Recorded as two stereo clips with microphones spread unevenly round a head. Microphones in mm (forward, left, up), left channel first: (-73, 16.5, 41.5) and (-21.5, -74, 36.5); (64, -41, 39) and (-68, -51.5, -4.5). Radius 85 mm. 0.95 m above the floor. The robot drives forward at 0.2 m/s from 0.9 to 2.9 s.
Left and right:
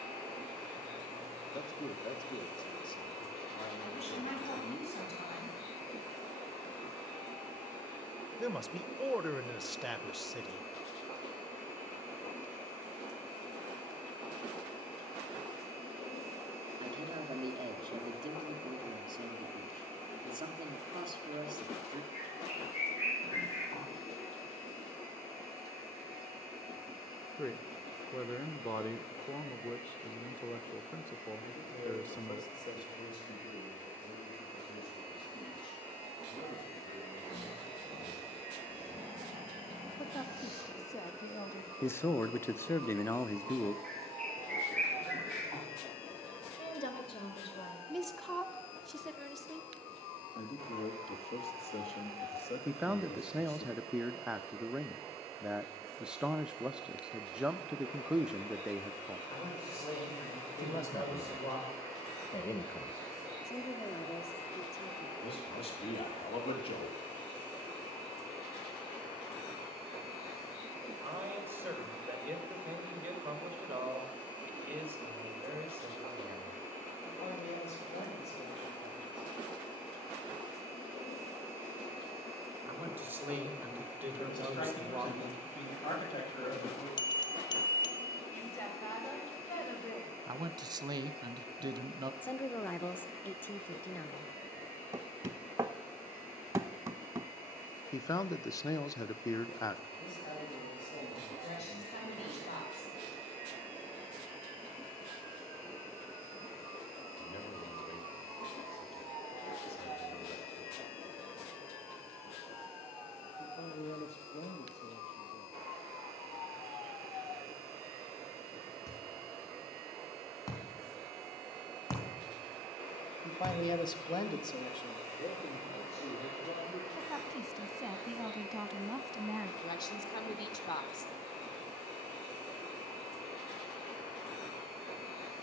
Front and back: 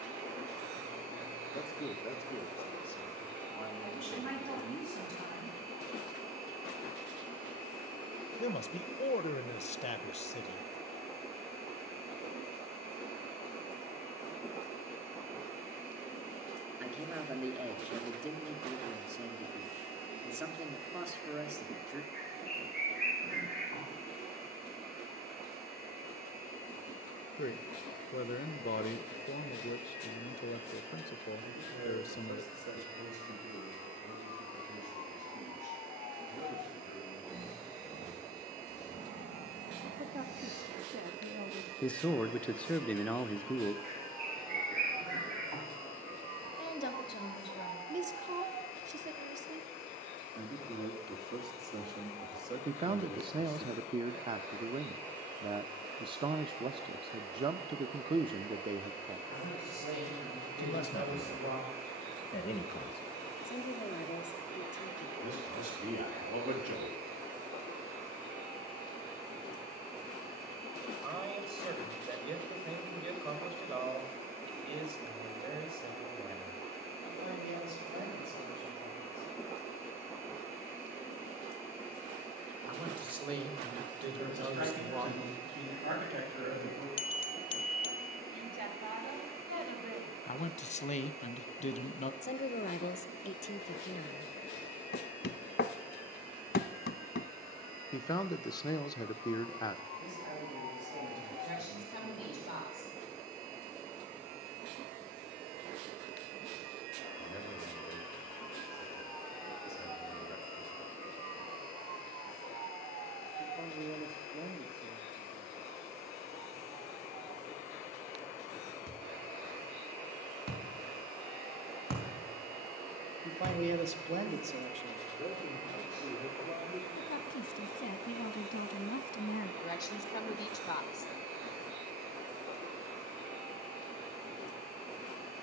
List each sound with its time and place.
1.5 s a man speaking: 80° left, 1.2 m; by 4.8 s 100° left, 1.2 m
3.8 s a woman speaking: 140° left, 7 m
8.4 s a man speaking: 25° left, 0.6 m
16.8 s a man speaking: 105° right, 2.5 m
22.1 s a bird: 145° left, 8 m
27.4 s a man speaking: 50° left, 0.5 m
31.4 s a man speaking: 165° left, 3.5 m
33.0 s a man speaking: 160° left, 8 m
37.3 s snoring: 150° left, 8.5 m
40.0 s a woman speaking: straight behind, 1.7 m
41.8 s a man speaking: 125° left, 0.6 m
43.8 s a bird: 160° right, 5 m
46.6 s a woman speaking: 75° left, 1.7 m
47.9 s a woman speaking: 150° right, 2 m
50.4 s a man speaking: 130° left, 2 m
52.6 s a man speaking: 140° right, 0.6 m
59.3 s a man speaking: straight behind, 4.5 m
60.6 s a man speaking: 60° left, 0.9 m
63.4 s a woman speaking: 55° left, 2.5 m
65.2 s a man speaking: 150° left, 2.5 m
71.0 s a man speaking: 130° right, 4 m
77.0 s a man speaking: 135° left, 7 m
82.7 s a man speaking: 130° right, 3 m
84.2 s a man speaking: 165° left, 7 m
87.0 s a bell: 70° left, 0.7 m
88.3 s a woman speaking: 175° right, 5 m
90.3 s a man speaking: 30° right, 0.6 m
92.2 s a woman speaking: 50° left, 0.5 m
94.9 s knocking: 5° left, 0.6 m
97.9 s a man speaking: 80° left, 0.6 m
100.0 s a man speaking: 160° left, 7.5 m
101.4 s a woman speaking: 135° left, 4 m
107.2 s a man speaking: 85° left, 1.7 m
113.4 s a man speaking: 125° left, 1.1 m
118.9 s a thud: 175° left, 4 m
123.2 s a man speaking: 165° left, 1.6 m
125.1 s a man speaking: 120° left, 3 m
127.0 s a woman speaking: 25° left, 0.8 m
129.6 s a woman speaking: 80° left, 1.0 m